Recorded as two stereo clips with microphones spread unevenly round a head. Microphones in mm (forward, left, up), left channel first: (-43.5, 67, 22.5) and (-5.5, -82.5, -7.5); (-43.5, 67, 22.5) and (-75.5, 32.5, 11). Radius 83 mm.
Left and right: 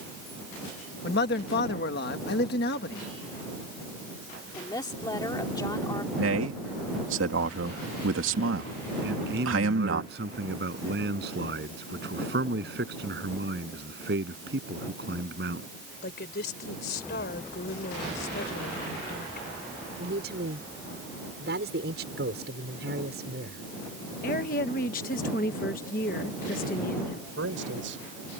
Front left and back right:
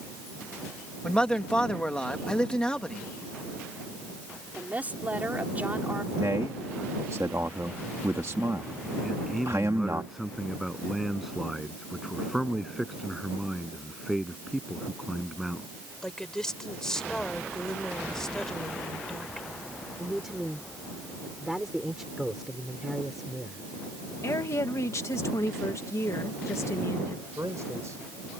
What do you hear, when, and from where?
1.0 s a man speaking: 115° left
4.5 s a woman speaking: 170° left
6.1 s a man speaking: 60° right
9.0 s a man speaking: 45° right
16.0 s a woman speaking: 120° left
20.0 s a man speaking: 40° right
24.2 s a woman speaking: 60° left
27.4 s a man speaking: 75° right